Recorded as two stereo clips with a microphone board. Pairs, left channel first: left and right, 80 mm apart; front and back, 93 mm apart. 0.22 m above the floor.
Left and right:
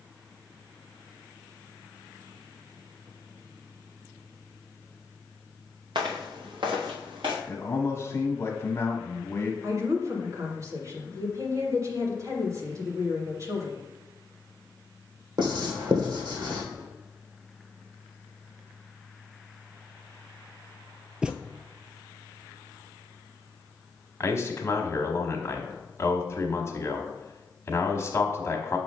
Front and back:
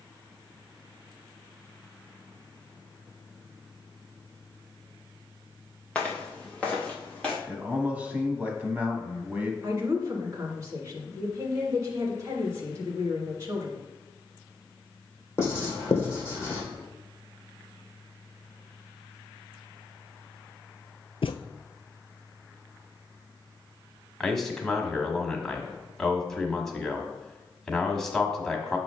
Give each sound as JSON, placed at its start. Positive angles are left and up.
{"t": 6.0, "sound": "footsteps", "azimuth_deg": -75, "distance_m": 1.9}
{"t": 7.5, "sound": "a man speaking", "azimuth_deg": 120, "distance_m": 1.3}
{"t": 9.6, "sound": "a woman speaking", "azimuth_deg": -125, "distance_m": 2.0}
{"t": 15.4, "sound": "writing", "azimuth_deg": -60, "distance_m": 3.0}
{"t": 21.2, "sound": "a thud", "azimuth_deg": -10, "distance_m": 0.6}
{"t": 24.2, "sound": "a man speaking", "azimuth_deg": 80, "distance_m": 1.3}